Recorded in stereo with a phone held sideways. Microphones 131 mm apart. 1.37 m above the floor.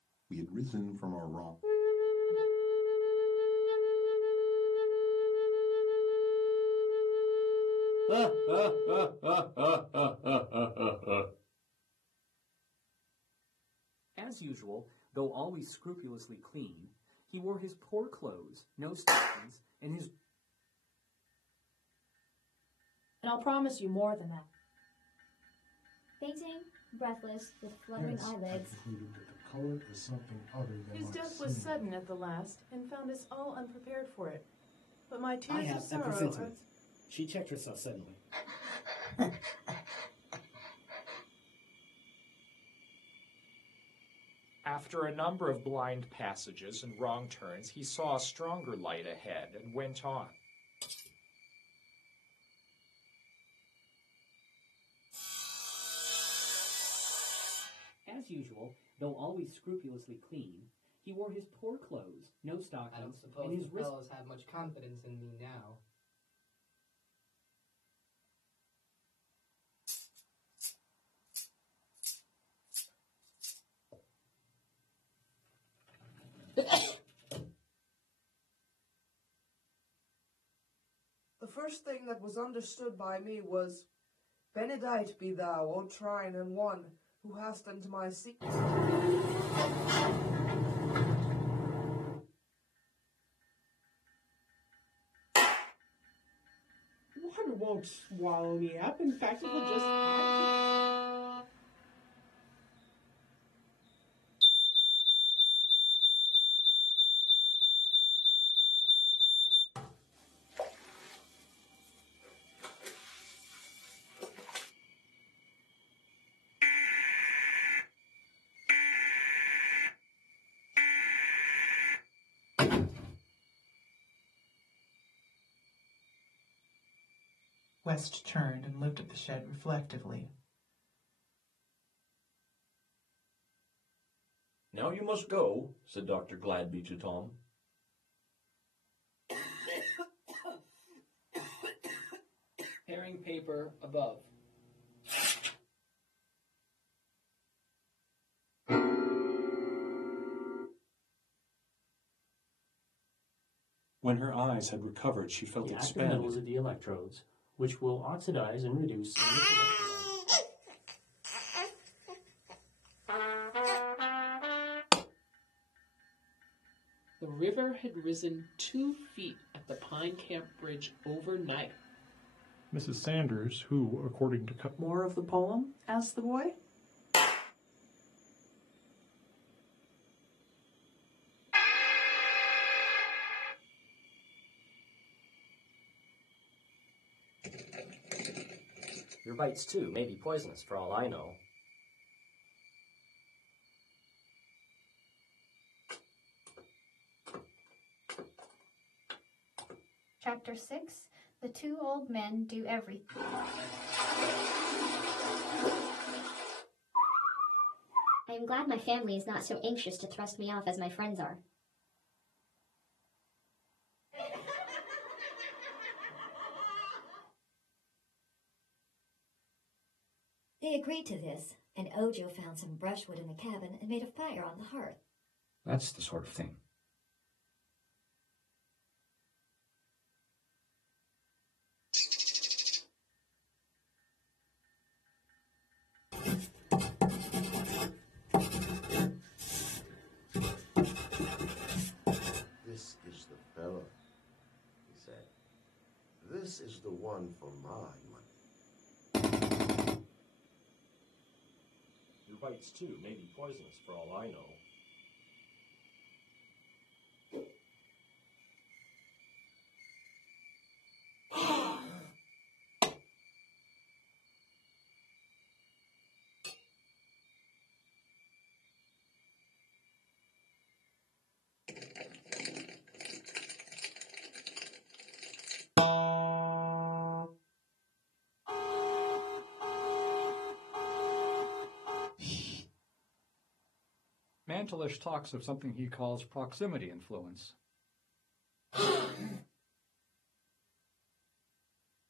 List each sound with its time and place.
0.3 s a man speaking: 15° right (ahead or behind), 0.8 m
1.6 s a flute: 45° left (ahead or behind), 0.9 m
8.1 s laughter: 55° right (ahead or behind), 0.8 m
14.2 s a man speaking: 25° right (ahead or behind), 0.7 m
19.1 s a clap: 30° right (ahead or behind), 0.6 m
23.2 s a woman speaking: 40° left (ahead or behind), 1.0 m
26.2 s a woman speaking: 60° left (ahead or behind), 0.8 m
28.0 s a man speaking: 65° left (ahead or behind), 1.7 m
30.9 s a woman speaking: 10° left (ahead or behind), 1.2 m
35.5 s a man speaking: 80° left, 1.0 m
38.3 s breathing: 30° right (ahead or behind), 0.8 m
44.6 s a man speaking: centre (ahead or behind), 0.7 m
50.8 s cutlery clinking: 60° left (ahead or behind), 1.5 m
55.1 s sawing: 45° right (ahead or behind), 0.9 m
58.1 s a man speaking: 65° right (ahead or behind), 0.6 m
62.9 s a man speaking: 65° left (ahead or behind), 1.5 m
69.9 s a dropped coin: 20° right (ahead or behind), 0.9 m
73.9 s a drawer: 15° left (ahead or behind), 0.9 m
76.6 s a sneeze: 40° left (ahead or behind), 0.5 m
81.4 s a woman speaking: 25° left (ahead or behind), 1.5 m
88.4 s a sliding door: 15° left (ahead or behind), 1.6 m
95.3 s a clap: 45° right (ahead or behind), 1.0 m
97.2 s a woman speaking: 70° right (ahead or behind), 0.7 m
99.4 s a violin: 50° left (ahead or behind), 1.5 m
104.4 s a fire alarm: 5° left (ahead or behind), 1.6 m
109.8 s dishes clattering: centre (ahead or behind), 0.5 m
116.6 s an alarm: 75° left (ahead or behind), 1.2 m
122.6 s a thud: 10° left (ahead or behind), 1.8 m
127.8 s a woman speaking: 30° left (ahead or behind), 1.6 m
134.7 s a man speaking: 70° right (ahead or behind), 1.1 m
139.3 s a cough: 60° right (ahead or behind), 1.1 m
142.9 s tearing paper: 75° left (ahead or behind), 1.1 m
148.7 s a piano: 20° left (ahead or behind), 1.7 m
154.0 s a man speaking: 60° right (ahead or behind), 0.8 m
155.6 s a man speaking: 40° left (ahead or behind), 1.0 m
159.2 s a baby crying: 15° left (ahead or behind), 0.7 m
163.1 s a trumpet: 40° left (ahead or behind), 1.1 m
164.9 s a clap: 5° right (ahead or behind), 0.5 m
167.2 s a woman speaking: 60° right (ahead or behind), 0.9 m
172.7 s a man speaking: 10° right (ahead or behind), 0.5 m
174.8 s a woman speaking: 10° right (ahead or behind), 1.1 m
177.1 s a clap: 45° left (ahead or behind), 0.5 m
181.5 s an alarm: 15° left (ahead or behind), 1.4 m
187.4 s crushing: 55° left (ahead or behind), 1.9 m
189.2 s a man speaking: 25° right (ahead or behind), 0.9 m
195.9 s chopping: 25° left (ahead or behind), 1.4 m
200.2 s a woman speaking: 10° right (ahead or behind), 1.5 m
203.1 s a toilet flushing: 20° left (ahead or behind), 1.8 m
205.6 s a whoosh: 65° left (ahead or behind), 1.8 m
206.9 s a bird: 55° left (ahead or behind), 1.3 m
208.3 s a woman speaking: 40° right (ahead or behind), 0.8 m
214.1 s laughter: 65° left (ahead or behind), 1.6 m
220.6 s a woman speaking: 65° left (ahead or behind), 1.5 m
225.7 s a man speaking: 10° right (ahead or behind), 1.2 m
231.9 s a bird: 40° right (ahead or behind), 1.5 m
236.1 s writing: 65° left (ahead or behind), 1.4 m
242.6 s a man speaking: centre (ahead or behind), 1.2 m
249.1 s a drill: centre (ahead or behind), 1.2 m
252.3 s a man speaking: 75° right (ahead or behind), 0.9 m
257.3 s a whoosh: 55° left (ahead or behind), 1.9 m
261.3 s a gasp: 55° left (ahead or behind), 0.9 m
262.8 s a clap: 45° right (ahead or behind), 1.1 m
266.4 s a bell: 50° right (ahead or behind), 1.7 m
271.7 s crushing: 5° left (ahead or behind), 1.1 m
275.8 s a guitar: 50° right (ahead or behind), 0.5 m
278.5 s a buzzer: 40° left (ahead or behind), 1.2 m
282.2 s breathing: 40° left (ahead or behind), 1.5 m
284.5 s a man speaking: 10° right (ahead or behind), 0.6 m
288.7 s a gasp: 55° left (ahead or behind), 2.0 m